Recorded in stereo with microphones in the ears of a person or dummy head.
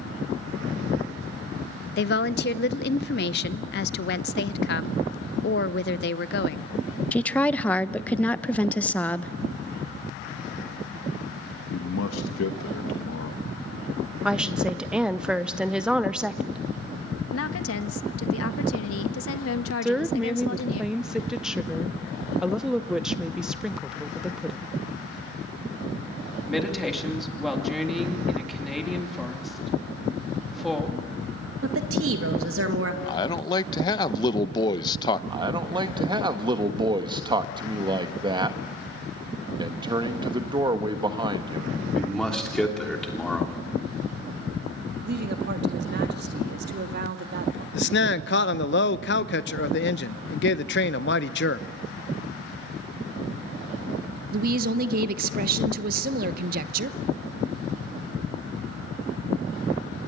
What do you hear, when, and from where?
2.0 s a woman speaking: 50° left (ahead or behind), 0.6 m
7.1 s a woman speaking: 5° left (ahead or behind), 0.6 m
11.7 s a man speaking: 80° left, 0.9 m
14.2 s a woman speaking: centre (ahead or behind), 0.5 m
17.3 s a woman speaking: 80° left, 1.3 m
19.8 s a woman speaking: centre (ahead or behind), 0.5 m
26.5 s a woman speaking: centre (ahead or behind), 2.5 m
31.6 s a woman speaking: 70° right (ahead or behind), 1.5 m
33.1 s a man speaking: 25° left (ahead or behind), 0.6 m
35.3 s a man speaking: 20° right (ahead or behind), 1.1 m
41.9 s a man speaking: 10° left (ahead or behind), 3 m
45.0 s a woman speaking: 50° right (ahead or behind), 1.5 m
47.7 s a man speaking: 55° left (ahead or behind), 0.6 m
54.3 s a woman speaking: 55° right (ahead or behind), 0.8 m